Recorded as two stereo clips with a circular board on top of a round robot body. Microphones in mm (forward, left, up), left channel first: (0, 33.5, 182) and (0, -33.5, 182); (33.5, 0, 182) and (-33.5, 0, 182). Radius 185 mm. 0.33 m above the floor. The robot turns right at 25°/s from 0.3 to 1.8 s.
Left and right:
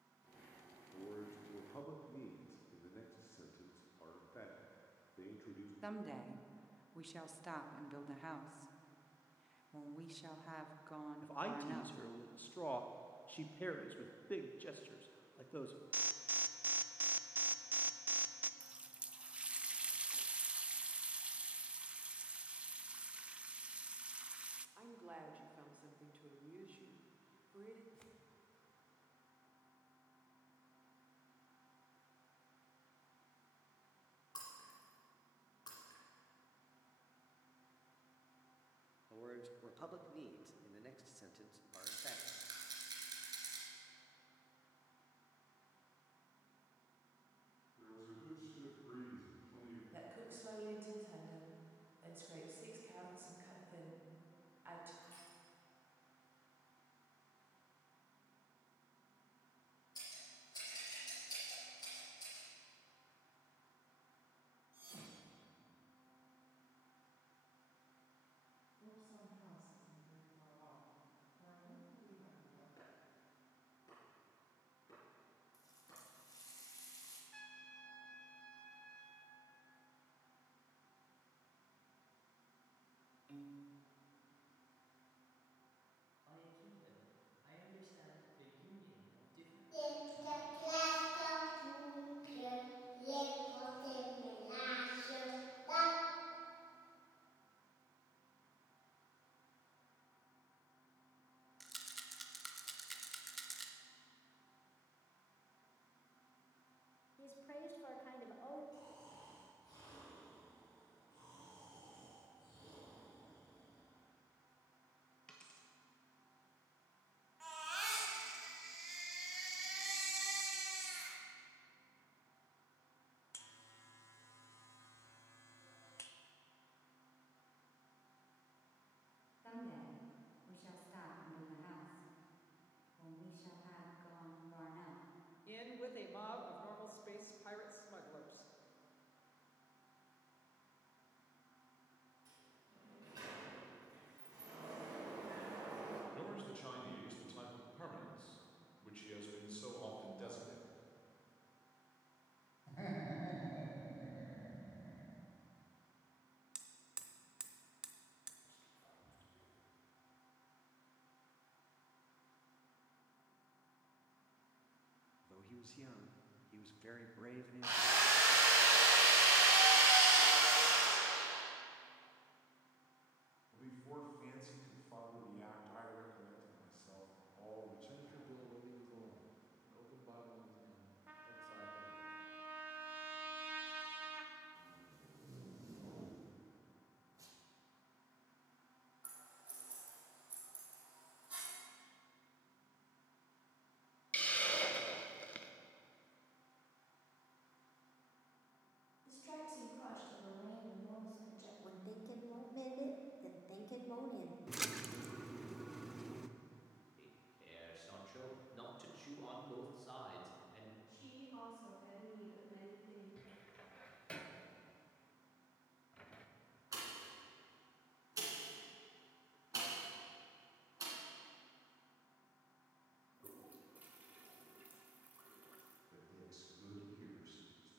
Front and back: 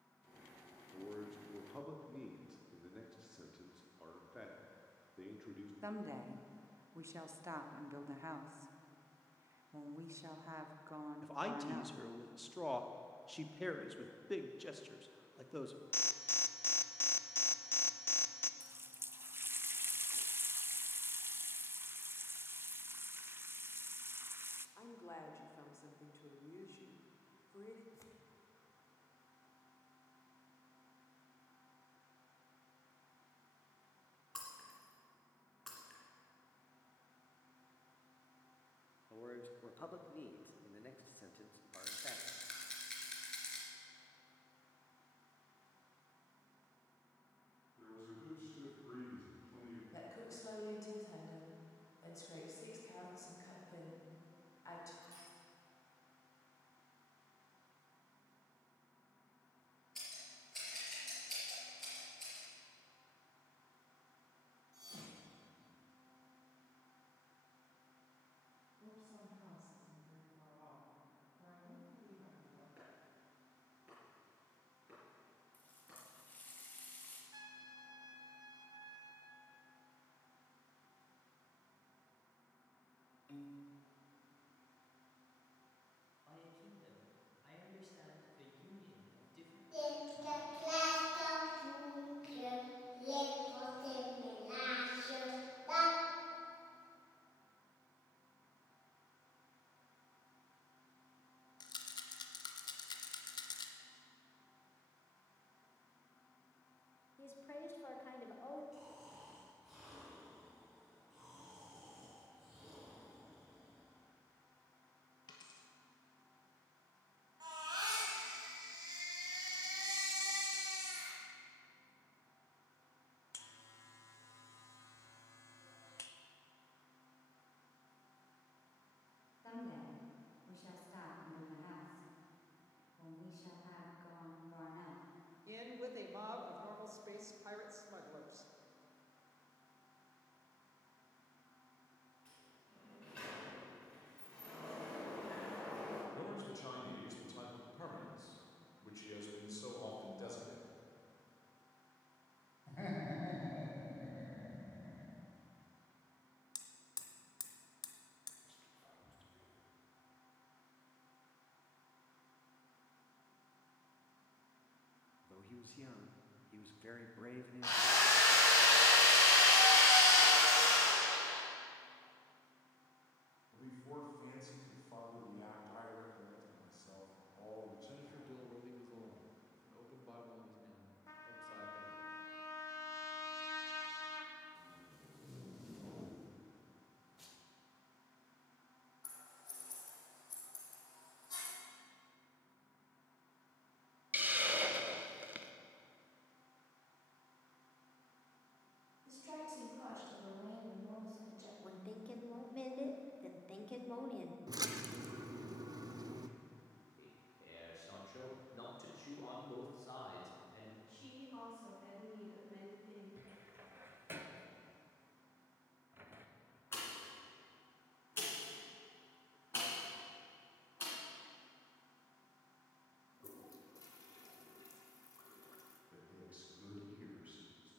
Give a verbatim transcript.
Words for public means in the next sentence are emphatic. They introduce... Someday we shall stop and build a house. When we shall have gone... If I tease her with a straw, she parries with big gestures like those. I'm glad you found something to amuse you, for it is... The words for public needs in the next sentence are emphatic. There was a good stiff breeze and plenty of... Let cook slowly into the tender, then scrape six carrots and cut thin. Add to... I understand the union of different... Dentro da classe comunque le cose me lascio da... He is praised for a kind of oath. Someday we shall stop and build a house, when we shall have gone far enough. In with a mob of normal space pirate smugglers. Nor is the Chinese some type of permanence, which she has been so often designated. Though he was young, he was very brave and before fancy could follow the act, I recommend to myself all the Jennifer Bill Willie with an open Bible and upside down. Strikes and crushed over rain and noise conjecture. When thinking won't mend it, then thinking won't end. Herr Sancho, not to chew on both sides, and she also had need of many things. But they excluded hearers.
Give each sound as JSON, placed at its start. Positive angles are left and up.
{"t": 0.9, "sound": "a man speaking", "azimuth_deg": 80, "distance_m": 1.1}
{"t": 5.8, "sound": "a woman speaking", "azimuth_deg": 180, "distance_m": 1.1}
{"t": 11.2, "sound": "a man speaking", "azimuth_deg": 90, "distance_m": 0.9}
{"t": 15.9, "sound": "an alarm", "azimuth_deg": -40, "distance_m": 0.6}
{"t": 18.6, "sound": "a running tap", "azimuth_deg": -150, "distance_m": 0.6}
{"t": 24.8, "sound": "a woman speaking", "azimuth_deg": -30, "distance_m": 1.5}
{"t": 27.9, "sound": "tearing paper", "azimuth_deg": 20, "distance_m": 1.3}
{"t": 34.4, "sound": "breaking glass", "azimuth_deg": 85, "distance_m": 1.7}
{"t": 39.1, "sound": "a man speaking", "azimuth_deg": -5, "distance_m": 1.1}
{"t": 41.7, "sound": "a rattle", "azimuth_deg": -80, "distance_m": 1.5}
{"t": 47.8, "sound": "a man speaking", "azimuth_deg": 60, "distance_m": 4.5}
{"t": 49.9, "sound": "a woman speaking", "azimuth_deg": -35, "distance_m": 3.0}
{"t": 55.0, "sound": "crushing", "azimuth_deg": 150, "distance_m": 2.0}
{"t": 60.0, "sound": "scissors", "azimuth_deg": 85, "distance_m": 5.0}
{"t": 64.7, "sound": "a thud", "azimuth_deg": -150, "distance_m": 3.0}
{"t": 68.8, "sound": "a woman speaking", "azimuth_deg": 105, "distance_m": 5.0}
{"t": 72.8, "sound": "chopping", "azimuth_deg": 110, "distance_m": 5.5}
{"t": 75.5, "sound": "a running tap", "azimuth_deg": 65, "distance_m": 1.6}
{"t": 77.3, "sound": "a trumpet", "azimuth_deg": 165, "distance_m": 1.3}
{"t": 83.3, "sound": "a piano", "azimuth_deg": -40, "distance_m": 1.4}
{"t": 86.3, "sound": "a man speaking", "azimuth_deg": -90, "distance_m": 3.5}
{"t": 89.7, "sound": "singing", "azimuth_deg": 105, "distance_m": 5.0}
{"t": 101.6, "sound": "a rattle", "azimuth_deg": 0, "distance_m": 0.7}
{"t": 107.2, "sound": "a woman speaking", "azimuth_deg": 45, "distance_m": 1.8}
{"t": 108.7, "sound": "snoring", "azimuth_deg": 95, "distance_m": 4.5}
{"t": 115.3, "sound": "a dropped coin", "azimuth_deg": 15, "distance_m": 0.8}
{"t": 117.4, "sound": "a baby crying", "azimuth_deg": 180, "distance_m": 2.0}
{"t": 123.3, "sound": "a buzzer", "azimuth_deg": 45, "distance_m": 0.6}
{"t": 129.4, "sound": "a woman speaking", "azimuth_deg": 35, "distance_m": 3.5}
{"t": 135.5, "sound": "a woman speaking", "azimuth_deg": 145, "distance_m": 1.5}
{"t": 142.2, "sound": "a sliding door", "azimuth_deg": -75, "distance_m": 4.0}
{"t": 146.1, "sound": "a man speaking", "azimuth_deg": 20, "distance_m": 2.5}
{"t": 152.7, "sound": "laughter", "azimuth_deg": 55, "distance_m": 3.5}
{"t": 156.6, "sound": "hammering", "azimuth_deg": -10, "distance_m": 0.8}
{"t": 158.4, "sound": "whispering", "azimuth_deg": 100, "distance_m": 1.6}
{"t": 165.2, "sound": "a man speaking", "azimuth_deg": 30, "distance_m": 1.2}
{"t": 167.6, "sound": "a drill", "azimuth_deg": -45, "distance_m": 3.5}
{"t": 173.5, "sound": "a man speaking", "azimuth_deg": 15, "distance_m": 2.5}
{"t": 177.9, "sound": "a man speaking", "azimuth_deg": -90, "distance_m": 2.5}
{"t": 181.1, "sound": "a trumpet", "azimuth_deg": -30, "distance_m": 1.4}
{"t": 184.6, "sound": "tape being pulled", "azimuth_deg": -95, "distance_m": 2.0}
{"t": 189.0, "sound": "scissors", "azimuth_deg": -20, "distance_m": 3.0}
{"t": 194.1, "sound": "a hiss", "azimuth_deg": 140, "distance_m": 1.0}
{"t": 199.1, "sound": "a woman speaking", "azimuth_deg": 135, "distance_m": 4.0}
{"t": 201.6, "sound": "a woman speaking", "azimuth_deg": 70, "distance_m": 1.6}
{"t": 204.5, "sound": "a splash", "azimuth_deg": -175, "distance_m": 0.7}
{"t": 207.0, "sound": "a man speaking", "azimuth_deg": 5, "distance_m": 2.0}
{"t": 210.9, "sound": "a woman speaking", "azimuth_deg": 80, "distance_m": 5.0}
{"t": 213.2, "sound": "a cupboard door", "azimuth_deg": 155, "distance_m": 1.1}
{"t": 216.7, "sound": "a pop", "azimuth_deg": -55, "distance_m": 2.5}
{"t": 223.2, "sound": "a toilet flushing", "azimuth_deg": -25, "distance_m": 1.5}
{"t": 225.9, "sound": "a man speaking", "azimuth_deg": -110, "distance_m": 3.5}